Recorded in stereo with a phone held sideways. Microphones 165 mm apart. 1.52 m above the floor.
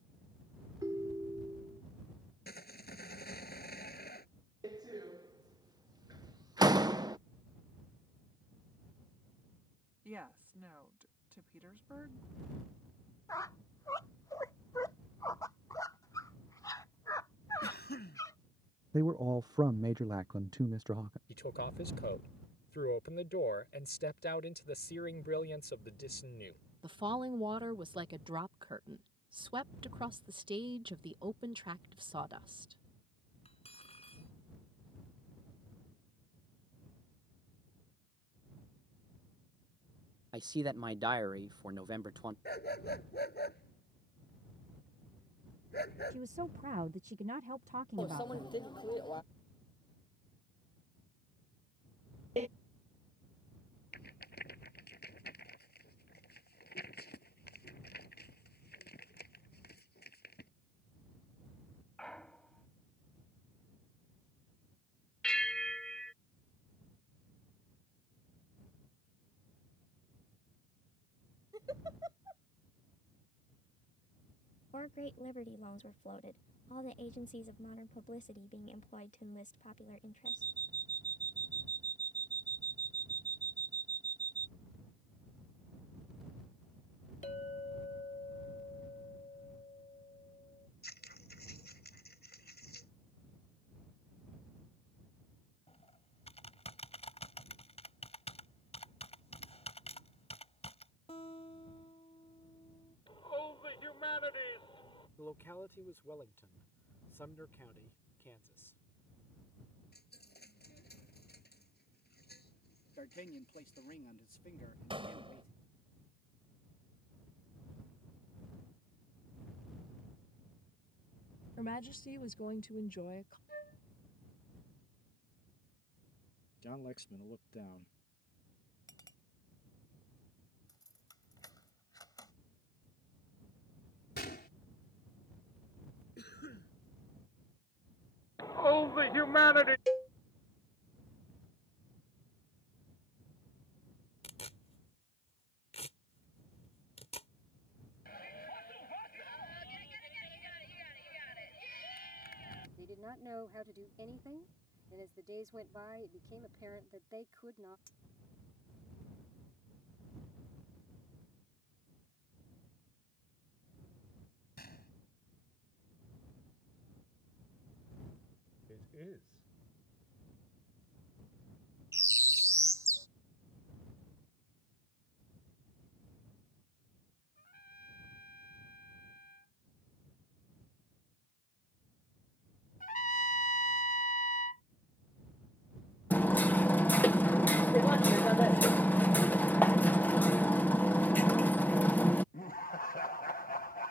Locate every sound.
0.8 s a ringtone: 25° right (ahead or behind)
2.5 s sawing: 75° left (ahead or behind)
4.6 s a door slam: 25° right (ahead or behind)
10.1 s a woman speaking: 10° right (ahead or behind)
13.3 s a squeak: 20° left (ahead or behind)
17.6 s a cough: 80° left
18.9 s a man speaking: 25° right (ahead or behind)
21.3 s a man speaking: 85° left
26.8 s a woman speaking: 30° right (ahead or behind)
33.5 s cutlery clinking: 40° left (ahead or behind)
40.3 s a man speaking: 25° right (ahead or behind)
42.5 s a dog barking: 80° left
46.1 s a woman speaking: 50° right (ahead or behind)
48.0 s a microwave: 25° left (ahead or behind)
52.4 s a door slam: 45° right (ahead or behind)
53.9 s a rattle: 80° left
62.0 s a clunk: 5° left (ahead or behind)
65.2 s a bell: 5° left (ahead or behind)
71.5 s a giggle: 25° right (ahead or behind)
74.7 s a woman speaking: 50° left (ahead or behind)
80.2 s an alarm clock: 25° right (ahead or behind)
87.2 s a clink: 45° left (ahead or behind)
90.8 s scissors: 85° left
95.7 s typing on a keyboard: 40° left (ahead or behind)
101.1 s a guitar: 35° left (ahead or behind)
103.1 s a shout: 30° left (ahead or behind)
105.2 s a man speaking: 15° left (ahead or behind)
109.9 s a dropped coin: 85° left
113.0 s a man speaking: 60° left (ahead or behind)
114.9 s a door slam: 35° right (ahead or behind)
121.6 s a woman speaking: 60° left (ahead or behind)
123.5 s a flute: 70° left (ahead or behind)
126.6 s a man speaking: 70° left (ahead or behind)
128.9 s a clink: 20° left (ahead or behind)
130.7 s keys jangling: 20° left (ahead or behind)
134.2 s a gunshot: 75° left (ahead or behind)
136.2 s a cough: 85° left
138.4 s a shout: 20° left (ahead or behind)
139.9 s a cowbell: centre (ahead or behind)
144.2 s tearing paper: 40° left (ahead or behind)
148.1 s a shout: 65° left (ahead or behind)
152.8 s a woman speaking: 20° right (ahead or behind)
157.9 s a clink: 35° left (ahead or behind)
164.6 s a gunshot: 70° left (ahead or behind)
168.7 s a man speaking: 5° right (ahead or behind)
171.9 s a bird: 15° right (ahead or behind)
177.3 s a trumpet: 70° left (ahead or behind)
182.8 s a trumpet: 55° left (ahead or behind)
186.1 s hammering: 10° left (ahead or behind)
192.3 s laughter: 60° left (ahead or behind)